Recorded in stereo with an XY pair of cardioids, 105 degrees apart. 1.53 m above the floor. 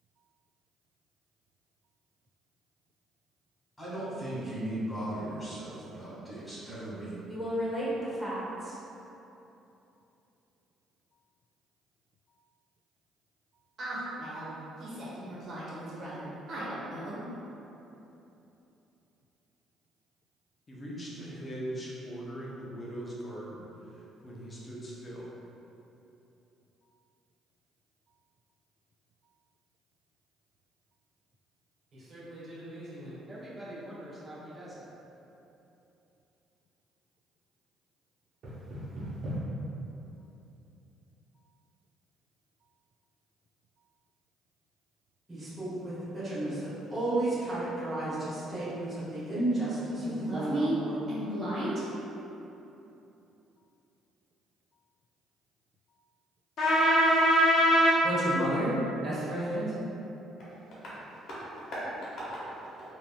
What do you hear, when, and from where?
3.8 s a man speaking: 5° left, 1.9 m
7.3 s a woman speaking: 5° left, 0.9 m
13.8 s a woman speaking: 50° right, 1.3 m
20.7 s a man speaking: 35° left, 0.6 m
31.9 s a man speaking: 45° right, 1.9 m
33.3 s a woman speaking: 10° right, 0.9 m
38.4 s knocking: 60° right, 0.8 m
45.3 s a woman speaking: 10° right, 1.5 m
50.0 s a woman speaking: 35° right, 1.8 m
56.6 s a trumpet: 60° left, 0.6 m
58.0 s a man speaking: 35° right, 1.2 m
60.4 s tapping: 70° left, 0.8 m